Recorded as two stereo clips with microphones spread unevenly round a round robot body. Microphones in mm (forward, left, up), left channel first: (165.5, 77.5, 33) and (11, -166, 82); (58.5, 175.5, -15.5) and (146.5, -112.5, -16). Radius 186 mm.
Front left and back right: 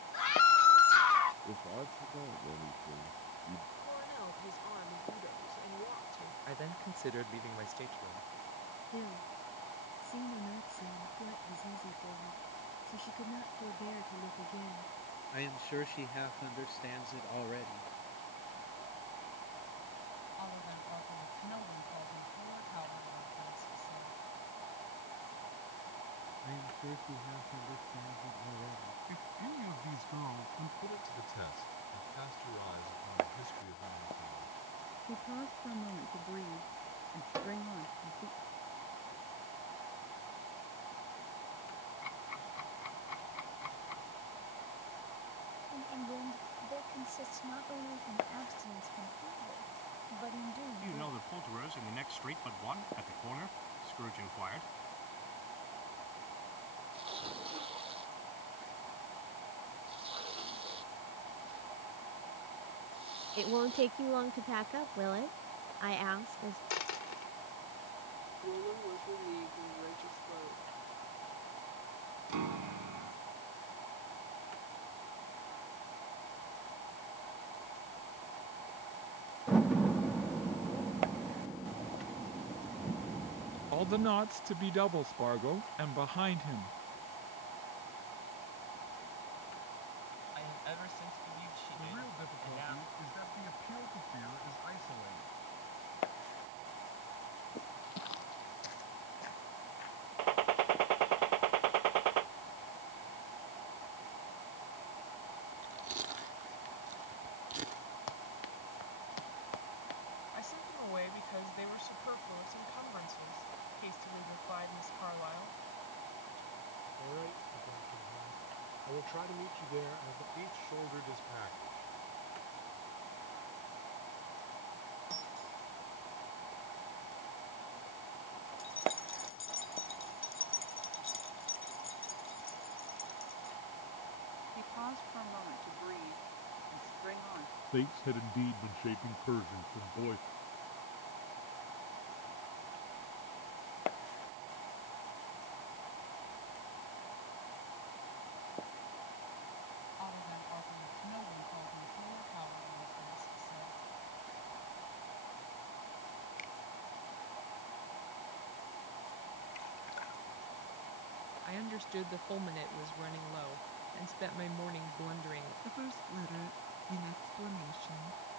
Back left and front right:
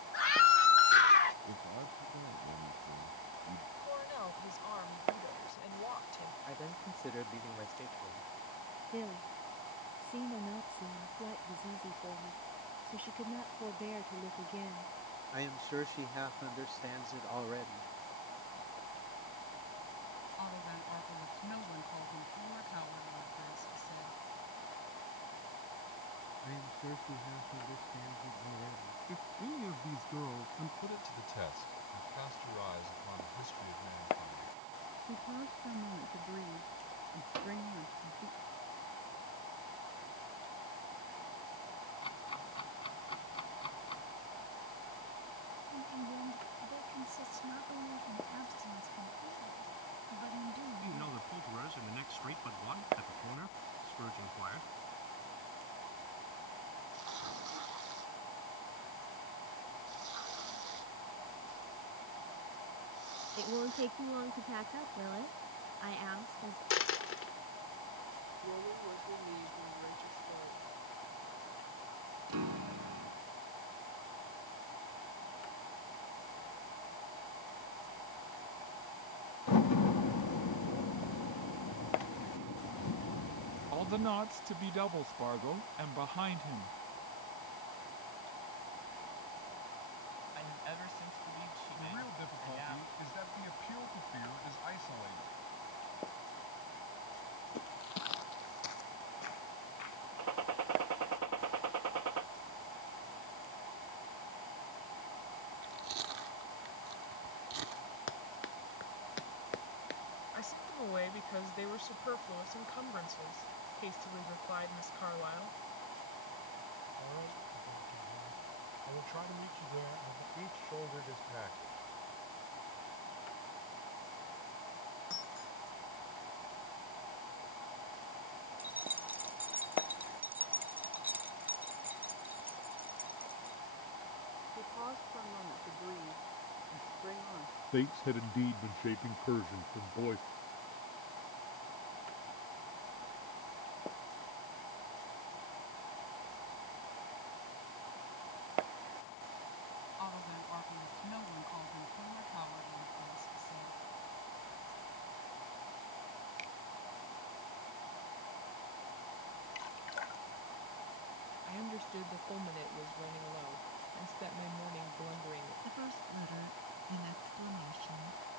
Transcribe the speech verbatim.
If I forgot anything, you'd... Coronel his armed leaders and walked him. I then considered leaving my stateroom. Still, seeing or not seeing, flight was easy for her, so she could not forbear to look again. I am sure she half understands it already. Other than Archelaus, no one called him coward, however, Bast said. I am sure she half understands it already. If any of these girls... When put it to the test, and cast your eyes upon the history of mankind... She paused for a moment to breathe, and sprang on her feet. In England, there consists not only in abstinence from evil, but in doing You know the poulterers in the next street but one, at the corner? Scrooge inquired. It won't take you long to pack up, will it? I asked as... Roland was relieved when Rachel spoke. All the knots to be double, Spargo, and behind him. I have ever since believed she the did. The real difficulty now... is that the appeal to fear is isolated. I sent them away because they were superfluous encumbrances, hastily replied Miss Carlyle. All right, replied Calhoun. I will try to meet you there and each shoulder this package. He paused for a moment to breathe and sprang on. Fates had indeed been shaping Pershing from boy. Other than Archelaus, no one called him cruel or cowardly, Bast said. I understood the fulminate was running low, and spent my morning blundering. The first letter, in explanation,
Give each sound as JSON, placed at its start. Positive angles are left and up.
{"t": 0.1, "sound": "a scream", "azimuth_deg": 65}
{"t": 1.4, "sound": "a man speaking", "azimuth_deg": -55}
{"t": 3.8, "sound": "a woman speaking", "azimuth_deg": 115}
{"t": 6.5, "sound": "a man speaking", "azimuth_deg": -165}
{"t": 8.9, "sound": "a woman speaking", "azimuth_deg": 10}
{"t": 15.3, "sound": "a man speaking", "azimuth_deg": 5}
{"t": 20.4, "sound": "a woman speaking", "azimuth_deg": 70}
{"t": 26.4, "sound": "a man speaking", "azimuth_deg": 170}
{"t": 29.1, "sound": "a man speaking", "azimuth_deg": -160}
{"t": 30.8, "sound": "a man speaking", "azimuth_deg": 105}
{"t": 35.1, "sound": "a woman speaking", "azimuth_deg": -25}
{"t": 37.3, "sound": "a microwave", "azimuth_deg": -40}
{"t": 42.0, "sound": "ticking", "azimuth_deg": 35}
{"t": 45.7, "sound": "a woman speaking", "azimuth_deg": -40}
{"t": 50.8, "sound": "a man speaking", "azimuth_deg": -35}
{"t": 56.9, "sound": "tearing paper", "azimuth_deg": -50}
{"t": 63.4, "sound": "a woman speaking", "azimuth_deg": -95}
{"t": 66.7, "sound": "a dropped coin", "azimuth_deg": 85}
{"t": 68.4, "sound": "a woman speaking", "azimuth_deg": -90}
{"t": 72.3, "sound": "a piano", "azimuth_deg": -115}
{"t": 79.5, "sound": "a door slam", "azimuth_deg": 145}
{"t": 83.7, "sound": "a man speaking", "azimuth_deg": -75}
{"t": 90.3, "sound": "a woman speaking", "azimuth_deg": -100}
{"t": 91.8, "sound": "a man speaking", "azimuth_deg": 115}
{"t": 97.5, "sound": "footsteps", "azimuth_deg": 125}
{"t": 100.2, "sound": "a gunshot", "azimuth_deg": -125}
{"t": 105.5, "sound": "chewing", "azimuth_deg": -60}
{"t": 108.1, "sound": "running footsteps", "azimuth_deg": 60}
{"t": 110.3, "sound": "a woman speaking", "azimuth_deg": 65}
{"t": 117.0, "sound": "a man speaking", "azimuth_deg": -90}
{"t": 120.3, "sound": "a man speaking", "azimuth_deg": -160}
{"t": 125.1, "sound": "breaking glass", "azimuth_deg": 170}
{"t": 128.6, "sound": "keys jangling", "azimuth_deg": 10}
{"t": 134.6, "sound": "a woman speaking", "azimuth_deg": -155}
{"t": 137.7, "sound": "a man speaking", "azimuth_deg": 55}
{"t": 150.0, "sound": "a woman speaking", "azimuth_deg": 85}
{"t": 156.4, "sound": "a finger snap", "azimuth_deg": -5}
{"t": 159.6, "sound": "dripping", "azimuth_deg": 100}
{"t": 161.4, "sound": "a woman speaking", "azimuth_deg": -120}
{"t": 165.6, "sound": "a woman speaking", "azimuth_deg": -70}